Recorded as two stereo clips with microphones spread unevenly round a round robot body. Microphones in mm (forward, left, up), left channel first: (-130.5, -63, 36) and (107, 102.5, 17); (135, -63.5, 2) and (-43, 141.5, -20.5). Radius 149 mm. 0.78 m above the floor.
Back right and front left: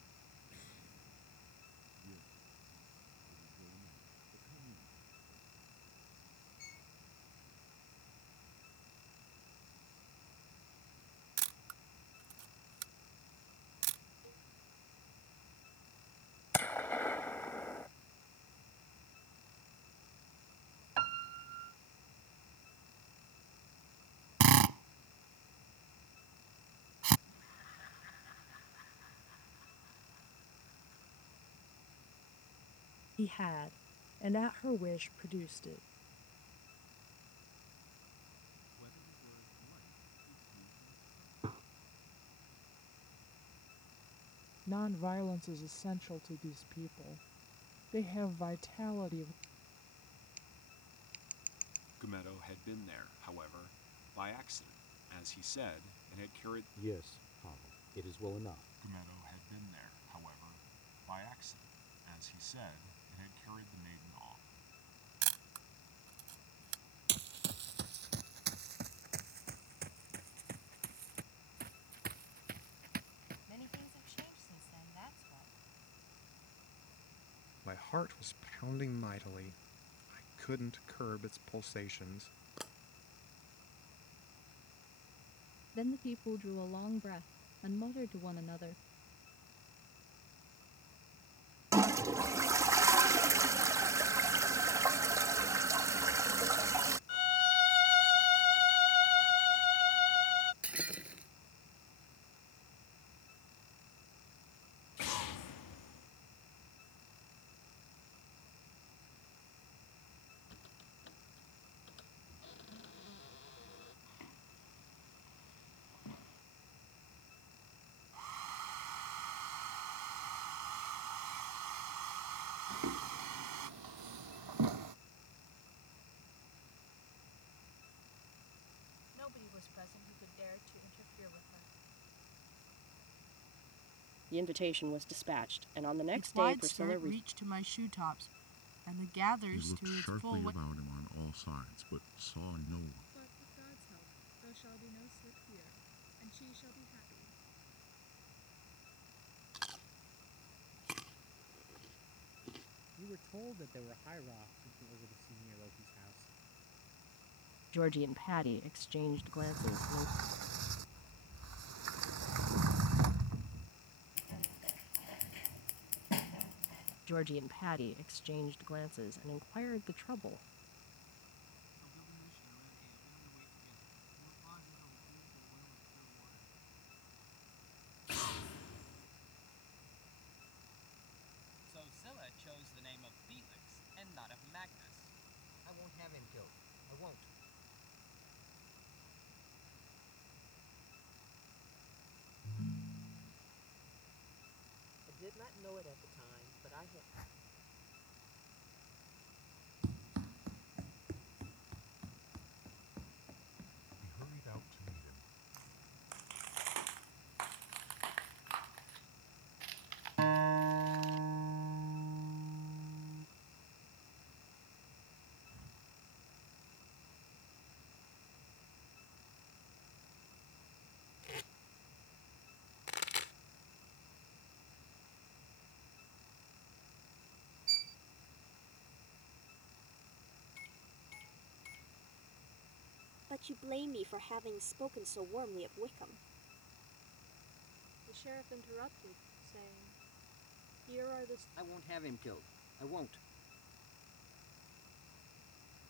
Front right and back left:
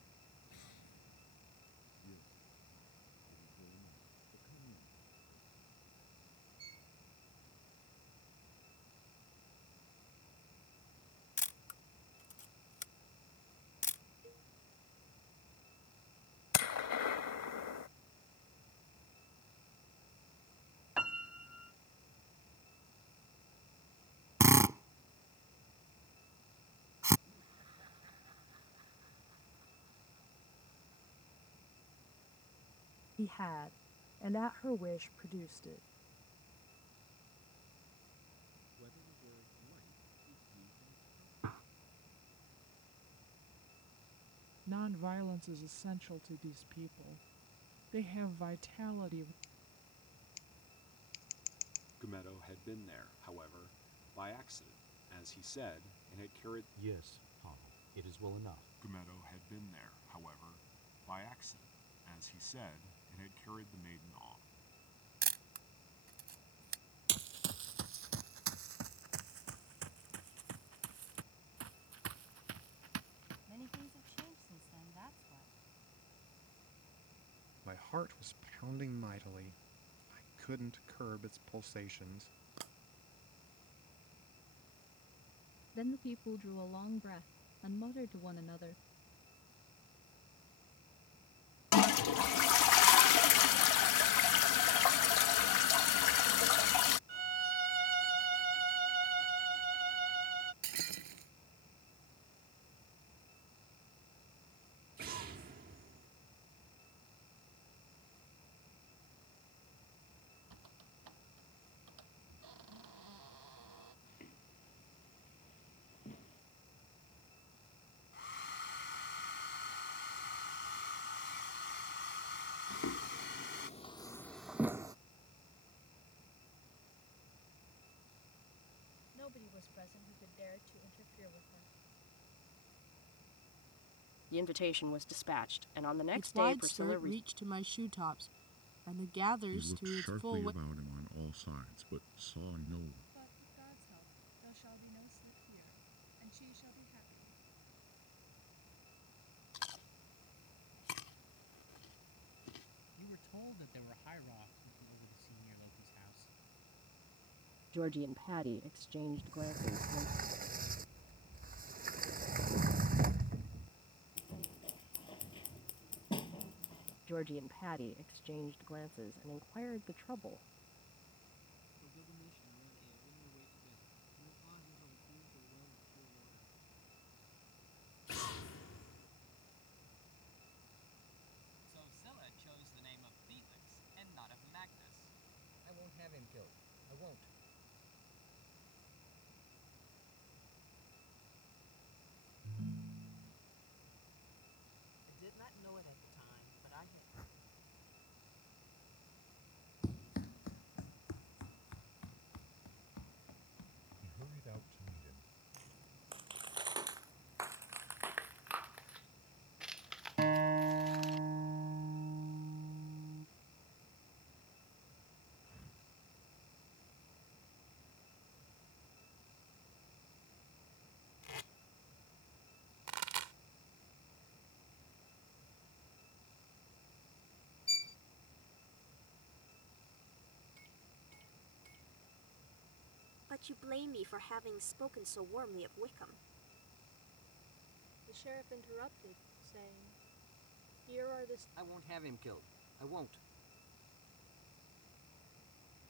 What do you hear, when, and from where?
0.5 s an explosion: 80° right
2.0 s a man speaking: 15° right
6.6 s a violin: 155° right
11.4 s a camera shutter: 15° left
14.2 s a cowbell: 160° right
16.5 s a gunshot: 65° right
21.0 s a piano: 45° left
24.4 s a drill: 50° left
27.3 s laughter: 155° right
33.2 s a woman speaking: 125° right
38.8 s a man speaking: 170° right
41.4 s a gunshot: 110° left
44.7 s a woman speaking: 135° left
49.4 s scissors: 50° right
52.0 s a man speaking: 130° right
56.8 s a man speaking: 135° left
58.8 s a man speaking: 35° left
65.2 s a camera shutter: 75° left
67.1 s running footsteps: 85° left; by 74.3 s 95° left
73.5 s a woman speaking: 145° right
77.7 s a man speaking: 170° left
82.6 s a pop: 125° left
85.8 s a woman speaking: 95° right
91.7 s a toilet flushing: 45° right
97.1 s a violin: 165° right
100.6 s breaking glass: 120° left
105.0 s an explosion: 165° right
110.5 s a squeak: 165° left
114.0 s footsteps: 115° right
118.1 s a hair dryer: straight ahead
122.7 s footsteps: 20° right; by 125.0 s 55° left
129.1 s a woman speaking: 115° right
134.3 s a woman speaking: 30° right
136.2 s a woman speaking: 60° left
139.5 s a man speaking: 175° right
143.1 s a woman speaking: 160° left
149.5 s chewing: 55° right
153.0 s a man speaking: 45° right
157.7 s a woman speaking: 160° right
159.2 s a sliding door: 70° left
164.2 s scissors: 125° right
167.1 s a woman speaking: 135° right
171.8 s a man speaking: 120° right
178.1 s an explosion: 100° right
181.7 s a man speaking: 125° left
185.7 s a man speaking: 170° right
192.4 s a ringtone: 175° left
195.1 s a woman speaking: 50° right
197.1 s a whoosh: 130° right
199.8 s running footsteps: 20° left; by 205.0 s 50° right
204.0 s a man speaking: 165° right
205.5 s footsteps: 65° left; by 211.2 s 40° left
210.2 s a guitar: 75° left
215.4 s a thud: 40° left
221.2 s tape being pulled: 80° right
222.9 s a pop: 160° left
227.7 s a violin: 20° left
230.6 s a microwave: 165° right
233.3 s a woman speaking: 100° left
238.1 s a woman speaking: 85° left
241.6 s a man speaking: 165° left